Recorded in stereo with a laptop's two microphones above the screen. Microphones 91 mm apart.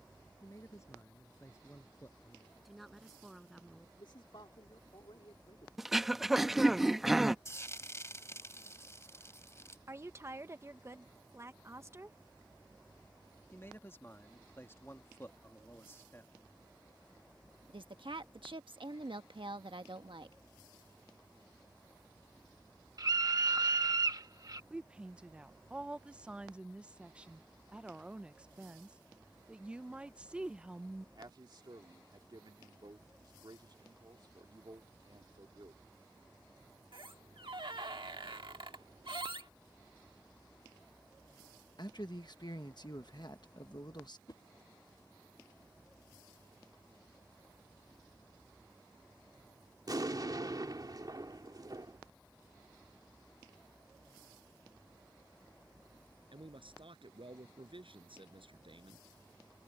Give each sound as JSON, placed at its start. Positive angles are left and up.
{"t": 0.4, "sound": "a man speaking", "side_deg": 35}
{"t": 2.6, "sound": "a woman speaking", "side_deg": 0}
{"t": 4.0, "sound": "a man speaking", "side_deg": 75}
{"t": 5.8, "sound": "throat clearing", "side_deg": 0}
{"t": 7.5, "sound": "frying", "side_deg": 35}
{"t": 9.9, "sound": "a woman speaking", "side_deg": -30}
{"t": 13.5, "sound": "a man speaking", "side_deg": 25}
{"t": 17.7, "sound": "a woman speaking", "side_deg": -75}
{"t": 23.0, "sound": "a scream", "side_deg": -50}
{"t": 24.7, "sound": "a woman speaking", "side_deg": -15}
{"t": 31.1, "sound": "a man speaking", "side_deg": -60}
{"t": 36.9, "sound": "a squeak", "side_deg": -80}
{"t": 41.8, "sound": "a man speaking", "side_deg": 60}
{"t": 44.3, "sound": "a whoosh", "side_deg": 55}
{"t": 49.9, "sound": "an explosion", "side_deg": -50}
{"t": 56.3, "sound": "a man speaking", "side_deg": -85}